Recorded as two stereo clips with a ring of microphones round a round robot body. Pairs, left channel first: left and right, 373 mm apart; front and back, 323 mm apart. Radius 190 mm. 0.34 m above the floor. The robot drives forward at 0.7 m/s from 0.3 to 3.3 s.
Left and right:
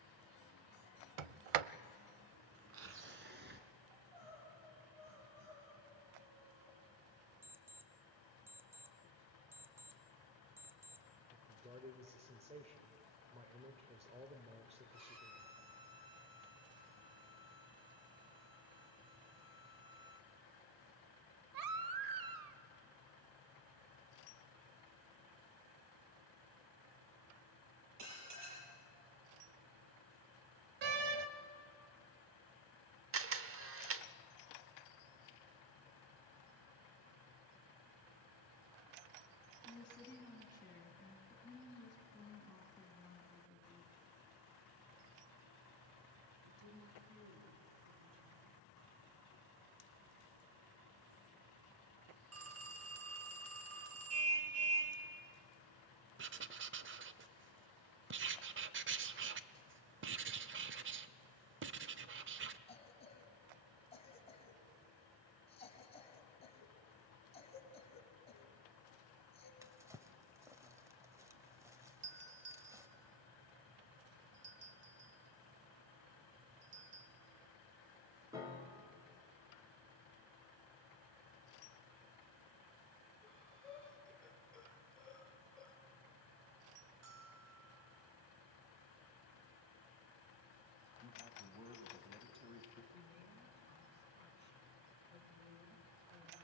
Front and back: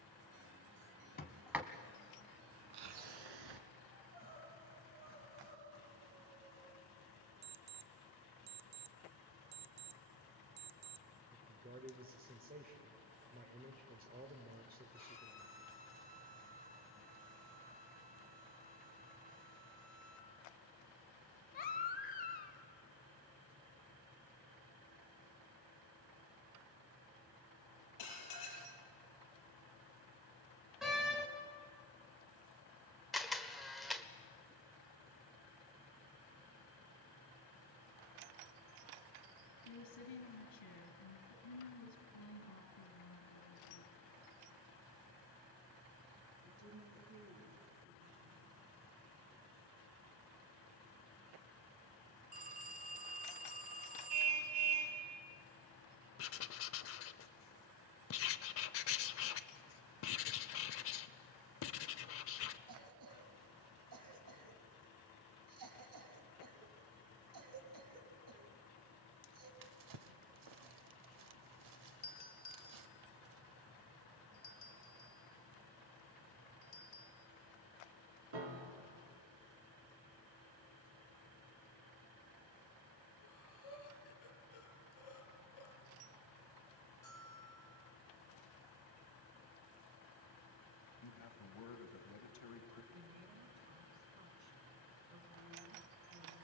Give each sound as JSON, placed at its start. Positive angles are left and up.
{"t": 1.2, "sound": "a sliding door", "azimuth_deg": -70, "distance_m": 0.6}
{"t": 3.9, "sound": "crying", "azimuth_deg": -110, "distance_m": 6.5}
{"t": 7.4, "sound": "an alarm clock", "azimuth_deg": -175, "distance_m": 0.6}
{"t": 11.3, "sound": "a man speaking", "azimuth_deg": -150, "distance_m": 1.4}
{"t": 14.9, "sound": "a violin", "azimuth_deg": -60, "distance_m": 1.5}
{"t": 21.5, "sound": "a baby crying", "azimuth_deg": -65, "distance_m": 1.0}
{"t": 28.0, "sound": "dishes clattering", "azimuth_deg": -40, "distance_m": 7.0}
{"t": 30.8, "sound": "a door slam", "azimuth_deg": -90, "distance_m": 1.4}
{"t": 33.1, "sound": "a camera shutter", "azimuth_deg": -90, "distance_m": 0.8}
{"t": 39.6, "sound": "a woman speaking", "azimuth_deg": 5, "distance_m": 3.5}
{"t": 46.4, "sound": "a woman speaking", "azimuth_deg": -130, "distance_m": 4.0}
{"t": 52.3, "sound": "a phone ringing", "azimuth_deg": -125, "distance_m": 1.0}
{"t": 54.1, "sound": "a car horn", "azimuth_deg": -145, "distance_m": 3.5}
{"t": 56.2, "sound": "writing", "azimuth_deg": -40, "distance_m": 0.6}
{"t": 62.7, "sound": "a cough", "azimuth_deg": 165, "distance_m": 3.0}
{"t": 69.6, "sound": "a drawer", "azimuth_deg": -170, "distance_m": 1.0}
{"t": 72.0, "sound": "a doorbell", "azimuth_deg": -45, "distance_m": 1.5}
{"t": 78.3, "sound": "a piano", "azimuth_deg": -170, "distance_m": 3.5}
{"t": 83.2, "sound": "breathing", "azimuth_deg": 0, "distance_m": 3.5}
{"t": 87.0, "sound": "a bell", "azimuth_deg": -85, "distance_m": 4.5}
{"t": 91.0, "sound": "a man speaking", "azimuth_deg": -15, "distance_m": 1.7}
{"t": 92.9, "sound": "a woman speaking", "azimuth_deg": -155, "distance_m": 4.0}